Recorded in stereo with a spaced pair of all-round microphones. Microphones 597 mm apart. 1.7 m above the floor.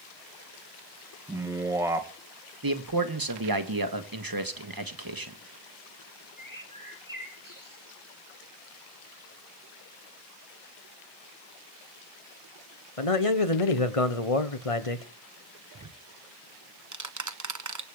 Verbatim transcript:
Mwah. The importance of the idea of interest in education. But not younger than many who have gone to the war, replied Dick.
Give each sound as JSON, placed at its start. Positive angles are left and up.
{"t": 1.3, "sound": "a man speaking", "side_deg": -5, "distance_m": 2.0}
{"t": 2.6, "sound": "a man speaking", "side_deg": -35, "distance_m": 1.6}
{"t": 6.4, "sound": "a bird", "side_deg": 30, "distance_m": 3.0}
{"t": 13.0, "sound": "a man speaking", "side_deg": 65, "distance_m": 1.5}
{"t": 15.8, "sound": "ticking", "side_deg": -30, "distance_m": 0.9}